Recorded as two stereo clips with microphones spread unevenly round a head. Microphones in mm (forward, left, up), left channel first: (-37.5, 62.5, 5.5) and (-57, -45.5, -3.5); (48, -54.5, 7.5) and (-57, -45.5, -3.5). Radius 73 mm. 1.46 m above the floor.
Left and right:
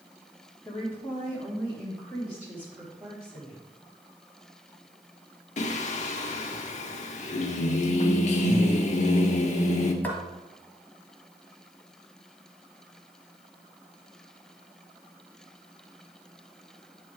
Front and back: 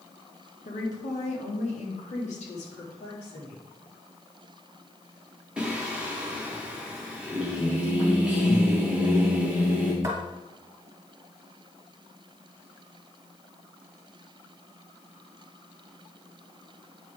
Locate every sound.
0.7 s a woman speaking: 5° left, 1.7 m; by 3.6 s 25° right, 3.5 m
5.6 s singing: 90° left, 0.7 m
10.0 s footsteps: 125° left, 1.5 m